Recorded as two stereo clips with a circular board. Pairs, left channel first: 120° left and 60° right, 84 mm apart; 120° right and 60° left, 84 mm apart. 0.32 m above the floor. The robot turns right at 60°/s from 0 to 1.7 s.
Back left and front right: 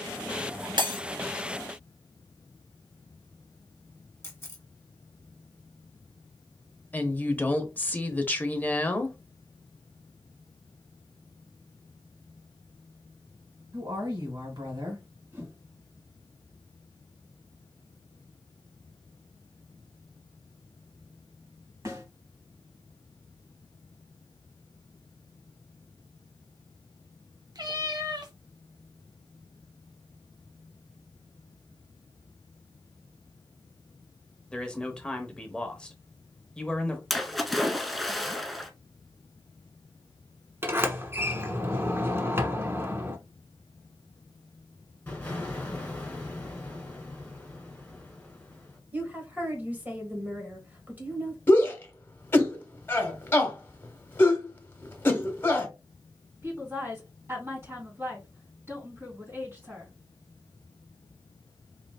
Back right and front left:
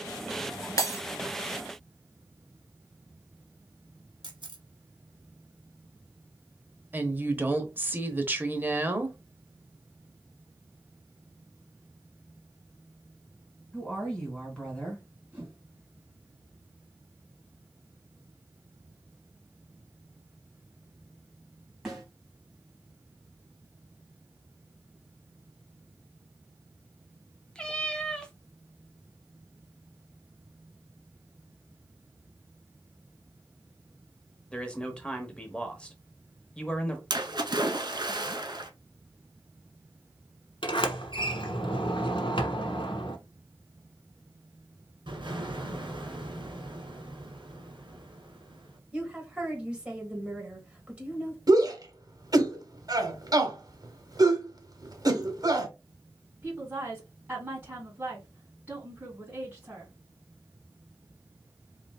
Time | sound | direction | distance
0.8 | breaking glass | 75° right | 1.4 m
4.2 | a camera shutter | 60° left | 1.3 m
6.9 | a woman speaking | 80° left | 0.9 m
13.7 | a woman speaking | 35° right | 2 m
15.3 | a whoosh | 5° right | 3.5 m
21.9 | a snare drum | 20° right | 2.5 m
27.6 | a cat meowing | 40° right | 0.8 m
34.5 | a man speaking | straight behind | 1.0 m
37.1 | a splash | 30° left | 0.8 m
40.6 | a sliding door | 120° right | 0.9 m
45.1 | an explosion | 50° left | 1.9 m
48.9 | a woman speaking | 10° right | 1.8 m
51.5 | a shout | 60° left | 1.4 m
56.4 | a woman speaking | 10° right | 3 m